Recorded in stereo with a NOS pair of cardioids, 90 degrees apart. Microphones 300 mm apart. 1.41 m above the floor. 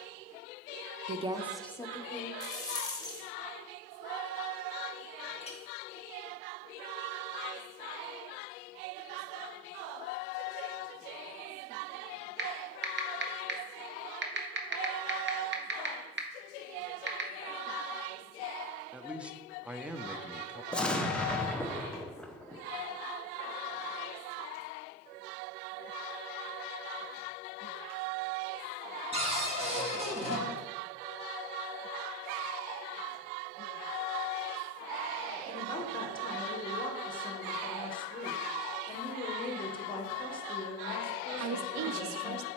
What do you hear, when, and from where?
1.1 s a woman speaking: 25° right, 0.7 m; by 2.3 s 25° left, 1.1 m
2.4 s a rattle: 10° left, 1.5 m
5.4 s a clink: 20° left, 1.4 m
12.4 s typing on a keyboard: 40° right, 0.9 m
18.9 s a man speaking: 5° right, 0.5 m
20.7 s an explosion: 5° left, 0.6 m
29.1 s a cupboard door: 20° right, 1.7 m
35.5 s a woman speaking: 15° left, 1.1 m
41.4 s a woman speaking: 65° right, 0.5 m